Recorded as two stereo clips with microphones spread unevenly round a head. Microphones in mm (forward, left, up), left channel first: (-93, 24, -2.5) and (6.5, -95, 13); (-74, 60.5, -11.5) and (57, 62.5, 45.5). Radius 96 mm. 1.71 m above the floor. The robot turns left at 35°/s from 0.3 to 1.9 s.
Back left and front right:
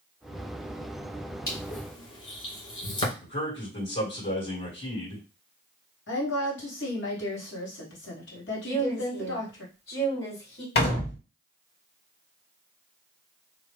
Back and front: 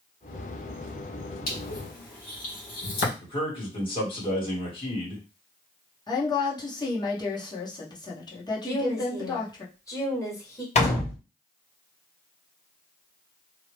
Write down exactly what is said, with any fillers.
Kirk has been subsidizing Rakid. I'm glad to see, my dear sir, said the senator, that you June give them the doctrine. June is he.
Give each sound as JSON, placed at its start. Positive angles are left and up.
{"t": 1.5, "sound": "crushing", "azimuth_deg": -175, "distance_m": 1.6}
{"t": 3.2, "sound": "a man speaking", "azimuth_deg": 130, "distance_m": 1.7}
{"t": 6.1, "sound": "a woman speaking", "azimuth_deg": 115, "distance_m": 1.2}
{"t": 8.7, "sound": "a woman speaking", "azimuth_deg": 110, "distance_m": 1.6}
{"t": 10.8, "sound": "a door slam", "azimuth_deg": 135, "distance_m": 1.6}